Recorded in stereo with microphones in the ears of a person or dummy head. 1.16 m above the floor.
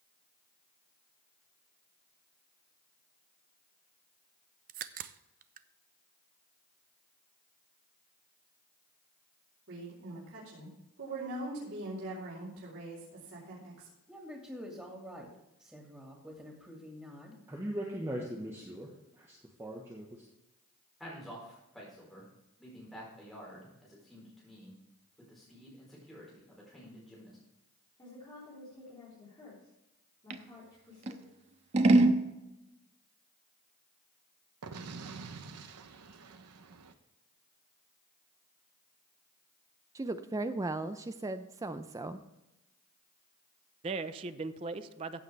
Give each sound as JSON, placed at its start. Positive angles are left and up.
{"t": 4.7, "sound": "a crack", "side_deg": -40, "distance_m": 0.5}
{"t": 9.7, "sound": "a woman speaking", "side_deg": -65, "distance_m": 4.0}
{"t": 14.1, "sound": "a woman speaking", "side_deg": -5, "distance_m": 2.0}
{"t": 17.5, "sound": "a man speaking", "side_deg": -10, "distance_m": 1.3}
{"t": 21.0, "sound": "a man speaking", "side_deg": 0, "distance_m": 4.5}
{"t": 28.0, "sound": "a woman speaking", "side_deg": 20, "distance_m": 4.0}
{"t": 30.3, "sound": "scissors", "side_deg": -35, "distance_m": 0.9}
{"t": 34.6, "sound": "an explosion", "side_deg": -75, "distance_m": 0.9}
{"t": 40.0, "sound": "a woman speaking", "side_deg": -15, "distance_m": 0.5}
{"t": 43.8, "sound": "a man speaking", "side_deg": -25, "distance_m": 0.7}